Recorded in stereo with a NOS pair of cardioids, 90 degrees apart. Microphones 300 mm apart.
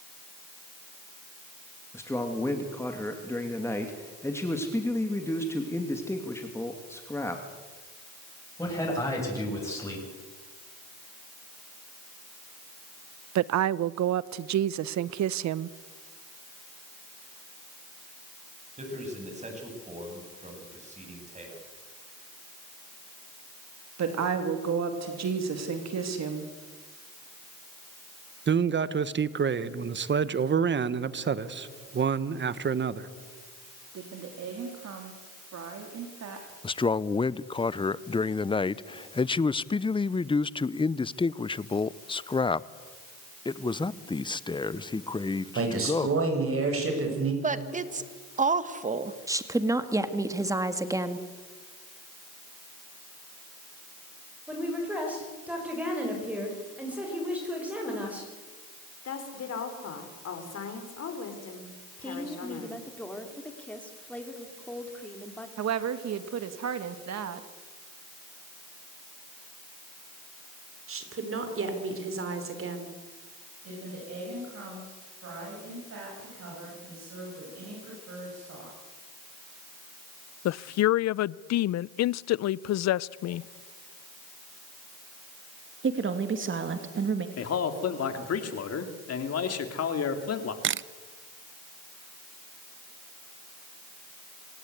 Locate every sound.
1.9 s a man speaking: 10° left, 2.5 m
8.6 s a man speaking: 10° left, 8 m
13.3 s a woman speaking: 65° right, 0.8 m
18.8 s a man speaking: 25° right, 8 m
24.0 s a woman speaking: 60° right, 3 m
28.5 s a man speaking: 40° right, 1.2 m
33.9 s a woman speaking: 60° right, 3.5 m
36.6 s a man speaking: 15° left, 0.7 m
43.5 s a man speaking: 15° left, 1.0 m
45.5 s a man speaking: 45° right, 8 m
47.4 s a woman speaking: 25° right, 1.6 m
49.3 s a woman speaking: 10° right, 2 m
54.5 s a woman speaking: 5° right, 6 m
59.0 s a woman speaking: 55° left, 5 m
62.0 s a woman speaking: 5° left, 4.5 m
65.6 s a woman speaking: 60° right, 2 m
70.9 s a woman speaking: 45° right, 5 m
73.6 s a woman speaking: 60° right, 9.5 m
80.5 s a woman speaking: 60° left, 0.6 m
85.8 s a woman speaking: 40° right, 2.5 m
87.4 s a man speaking: 55° left, 3 m
90.6 s a camera shutter: 40° right, 0.5 m